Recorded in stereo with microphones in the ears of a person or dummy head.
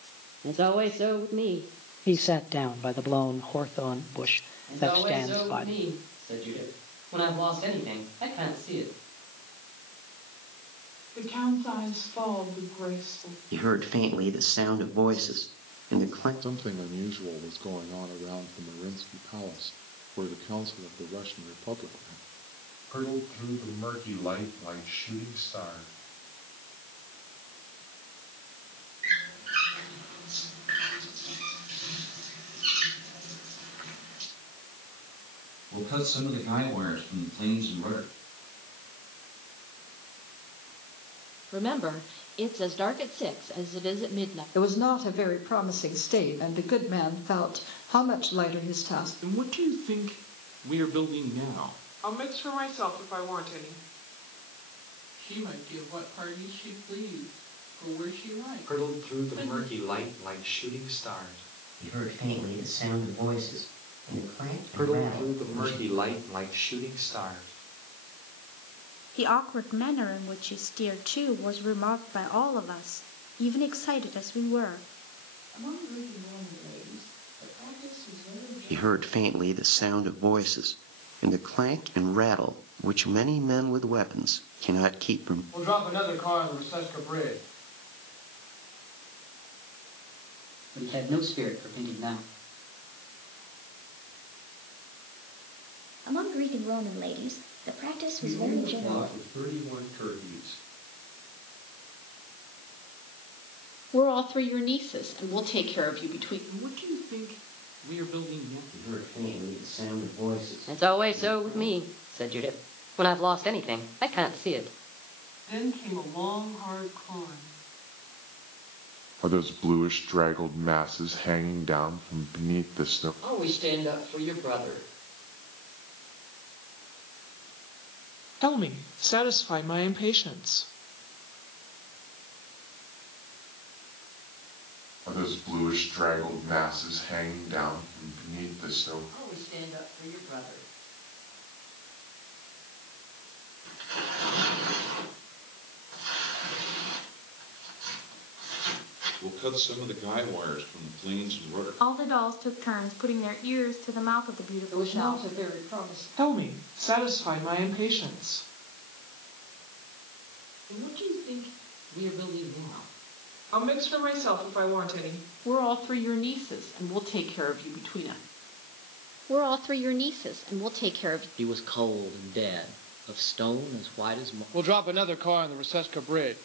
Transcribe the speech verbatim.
It's always so with me. He sat down by the blown hawthorn bush it's that stands so by them. It's always so with me, said Judith. When I've lost anything, I can't see it. The Count's eyes followed the graceful. He heard faintly the sound of voices and the clank. Something unusual was going on around the Marinsky Palace, where the Council of the Russian Republic went. Hurtled through the murky light like shooting stars. We'll cut some of the guide wires from the planes and rudder. Remember, it's as dark at six as it is at midnight. It was not a very promising state, and the good man felt how much lighter his task. And what do you think we are building now? I'll mix for myself if I want any. She might give what parties she pleased, or where she liked. Hurtled through the murky light like shooting stars. He heard faintly the sound of voices. And the clank hurtled through the murky light like shooting stars. The awkward manner in which he steered, too, was remarked by all of us, even excited as we were. Among drinking Norman ladies, the practice was very... He heard faintly the sound of voices, and the clank and rattle which many men with weapons cannot keep from... We'll drop another car on the Reseska Bridge. We have no spirit for thinking now. Among Greek and Roman ladies, the practice was very general. With thirty-one turkeys. We're all three your nieces, and we'll take care of you between... What do you think we are building now? You heard faintly the sound of voices. It's always so with me, said Judith. When I've lost anything, I can't see it. Then came a long, hard climb. Are those bluish, draggled masses hanging down from beneath the snow? Always stand up for your brother. Tell me, satisfy my impatience. Are those bluish, draggled masses hanging down from beneath the snow? Always stand up for your brother. We'll cut some of the guide wires from the planes and rudder. All the dolls took turns putting their ears to the mouth of the beautiful it was shell. Not a very promising. Tell me, satisfy my impatience. And what do you think we are building now? I'll mix for myself if I want any. We're all three your nieces, and we'll take care of you between us. We're all three your nieces, and we'll take care of you. He was cold and dead, of stone as white as marble. We'll drop another car on the Reseska Bridge.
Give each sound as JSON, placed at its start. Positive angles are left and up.
{"t": 0.4, "sound": "a woman speaking", "side_deg": -40, "distance_m": 0.9}
{"t": 2.1, "sound": "a man speaking", "side_deg": 10, "distance_m": 0.7}
{"t": 4.7, "sound": "a woman speaking", "side_deg": -35, "distance_m": 6.5}
{"t": 11.2, "sound": "a woman speaking", "side_deg": 10, "distance_m": 6.5}
{"t": 13.5, "sound": "a man speaking", "side_deg": -80, "distance_m": 1.4}
{"t": 16.4, "sound": "a man speaking", "side_deg": -25, "distance_m": 1.6}
{"t": 22.9, "sound": "a man speaking", "side_deg": 15, "distance_m": 6.5}
{"t": 29.0, "sound": "a squeak", "side_deg": -45, "distance_m": 3.5}
{"t": 35.7, "sound": "a man speaking", "side_deg": -50, "distance_m": 9.0}
{"t": 41.5, "sound": "a woman speaking", "side_deg": 0, "distance_m": 1.5}
{"t": 44.5, "sound": "a woman speaking", "side_deg": 55, "distance_m": 1.8}
{"t": 49.2, "sound": "a man speaking", "side_deg": -70, "distance_m": 1.6}
{"t": 52.0, "sound": "a woman speaking", "side_deg": 5, "distance_m": 3.5}
{"t": 55.2, "sound": "a woman speaking", "side_deg": -25, "distance_m": 9.5}
{"t": 58.7, "sound": "a man speaking", "side_deg": 5, "distance_m": 5.0}
{"t": 61.8, "sound": "a man speaking", "side_deg": -50, "distance_m": 9.0}
{"t": 64.8, "sound": "a man speaking", "side_deg": -15, "distance_m": 3.0}
{"t": 69.2, "sound": "a woman speaking", "side_deg": 75, "distance_m": 1.2}
{"t": 75.5, "sound": "a woman speaking", "side_deg": -25, "distance_m": 9.0}
{"t": 78.7, "sound": "a man speaking", "side_deg": -85, "distance_m": 0.6}
{"t": 85.5, "sound": "a man speaking", "side_deg": 15, "distance_m": 6.5}
{"t": 90.8, "sound": "a man speaking", "side_deg": -20, "distance_m": 3.5}
{"t": 96.1, "sound": "a woman speaking", "side_deg": -50, "distance_m": 1.9}
{"t": 98.2, "sound": "a man speaking", "side_deg": -50, "distance_m": 7.0}
{"t": 103.9, "sound": "a woman speaking", "side_deg": 30, "distance_m": 2.5}
{"t": 106.5, "sound": "a man speaking", "side_deg": -75, "distance_m": 2.5}
{"t": 108.7, "sound": "a man speaking", "side_deg": -20, "distance_m": 5.0}
{"t": 110.7, "sound": "a woman speaking", "side_deg": -5, "distance_m": 1.2}
{"t": 115.5, "sound": "a woman speaking", "side_deg": 10, "distance_m": 9.0}
{"t": 119.2, "sound": "a man speaking", "side_deg": -30, "distance_m": 0.5}
{"t": 123.2, "sound": "a woman speaking", "side_deg": -35, "distance_m": 5.5}
{"t": 128.4, "sound": "a woman speaking", "side_deg": 25, "distance_m": 1.2}
{"t": 135.1, "sound": "a man speaking", "side_deg": -25, "distance_m": 6.5}
{"t": 139.1, "sound": "a woman speaking", "side_deg": -55, "distance_m": 7.0}
{"t": 143.7, "sound": "tearing paper", "side_deg": -70, "distance_m": 5.5}
{"t": 149.2, "sound": "a man speaking", "side_deg": -40, "distance_m": 4.0}
{"t": 151.8, "sound": "a woman speaking", "side_deg": 70, "distance_m": 1.9}
{"t": 154.7, "sound": "a woman speaking", "side_deg": -20, "distance_m": 4.0}
{"t": 156.2, "sound": "a woman speaking", "side_deg": -20, "distance_m": 2.5}
{"t": 160.7, "sound": "a man speaking", "side_deg": -80, "distance_m": 4.0}
{"t": 163.5, "sound": "a woman speaking", "side_deg": -70, "distance_m": 5.5}
{"t": 165.4, "sound": "a woman speaking", "side_deg": 30, "distance_m": 1.6}
{"t": 169.3, "sound": "a woman speaking", "side_deg": -20, "distance_m": 0.9}
{"t": 171.4, "sound": "a man speaking", "side_deg": -50, "distance_m": 1.5}
{"t": 174.5, "sound": "a man speaking", "side_deg": -40, "distance_m": 0.7}